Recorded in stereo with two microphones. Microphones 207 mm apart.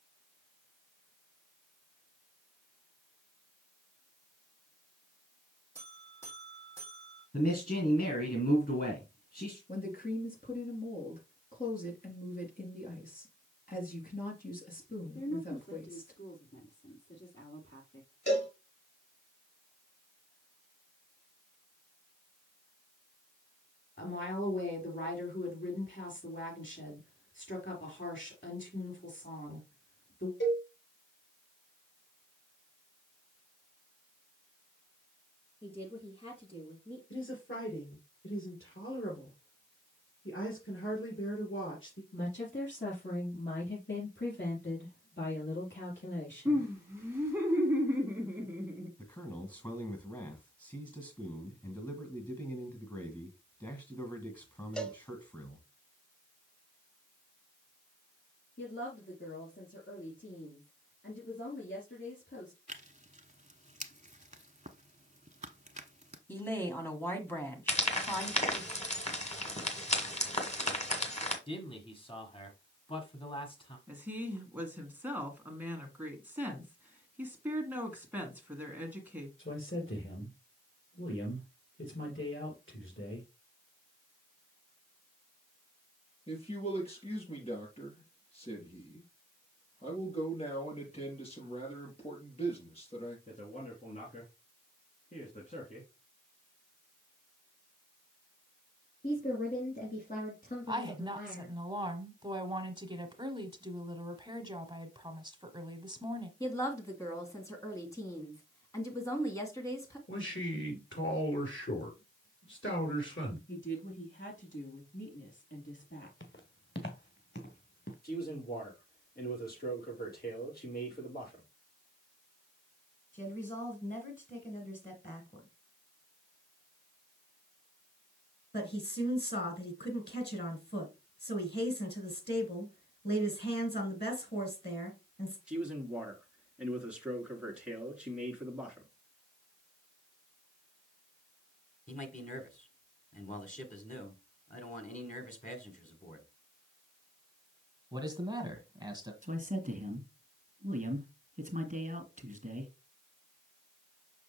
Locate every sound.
5.8 s a buzzer: 15° left (ahead or behind), 4.5 m
7.3 s a man speaking: 45° left (ahead or behind), 2.0 m
9.7 s a woman speaking: 45° left (ahead or behind), 3.5 m
15.2 s a woman speaking: 65° left (ahead or behind), 6.5 m
18.3 s a cowbell: 60° left (ahead or behind), 3 m
24.0 s a woman speaking: 65° left (ahead or behind), 4.5 m
30.4 s a cowbell: 65° left (ahead or behind), 6.5 m
35.6 s a woman speaking: 30° left (ahead or behind), 4.5 m
37.1 s a woman speaking: 70° left (ahead or behind), 3 m
42.1 s a woman speaking: 65° left (ahead or behind), 4 m
46.5 s laughter: 10° right (ahead or behind), 1.7 m
49.0 s a man speaking: 20° left (ahead or behind), 1.7 m
54.8 s a cowbell: 5° left (ahead or behind), 0.7 m
58.6 s a woman speaking: 60° left (ahead or behind), 3.5 m
62.7 s tearing paper: 35° right (ahead or behind), 0.9 m
66.3 s a woman speaking: 10° left (ahead or behind), 1.6 m
67.7 s frying: 35° left (ahead or behind), 1.7 m
71.5 s a man speaking: 25° left (ahead or behind), 1.5 m
73.9 s a woman speaking: 10° right (ahead or behind), 2.0 m
79.4 s a man speaking: 70° left (ahead or behind), 3.5 m
86.3 s a man speaking: 30° left (ahead or behind), 4 m
93.3 s a man speaking: 35° left (ahead or behind), 2.5 m
99.0 s a woman speaking: 45° left (ahead or behind), 3 m
100.7 s a woman speaking: 20° right (ahead or behind), 1.1 m
106.4 s a woman speaking: 15° left (ahead or behind), 2.5 m
110.1 s a man speaking: 70° left (ahead or behind), 3.5 m
113.5 s a woman speaking: 65° left (ahead or behind), 4 m
116.2 s footsteps: 70° left (ahead or behind), 1.3 m; by 117.9 s 55° left (ahead or behind), 2 m
118.0 s a man speaking: 50° left (ahead or behind), 5.5 m
123.1 s a woman speaking: 40° left (ahead or behind), 1.7 m
128.5 s a woman speaking: 55° left (ahead or behind), 2.5 m
135.5 s a man speaking: 5° right (ahead or behind), 2.5 m
141.9 s a man speaking: 40° left (ahead or behind), 1.6 m
147.9 s a man speaking: 20° right (ahead or behind), 1.6 m
149.2 s a man speaking: 40° right (ahead or behind), 1.8 m